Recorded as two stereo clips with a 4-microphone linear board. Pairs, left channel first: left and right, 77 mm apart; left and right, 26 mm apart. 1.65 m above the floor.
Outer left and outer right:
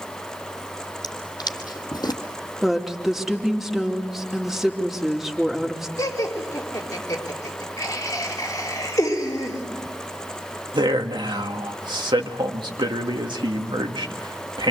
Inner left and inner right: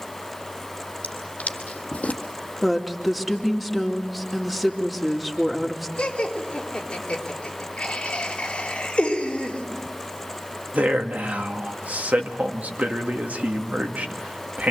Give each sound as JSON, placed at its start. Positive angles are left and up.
{"t": 1.0, "sound": "footsteps", "side_deg": 55, "distance_m": 3.0}
{"t": 2.6, "sound": "a woman speaking", "side_deg": -5, "distance_m": 2.5}
{"t": 6.0, "sound": "laughter", "side_deg": 45, "distance_m": 4.0}
{"t": 10.7, "sound": "a man speaking", "side_deg": -70, "distance_m": 2.0}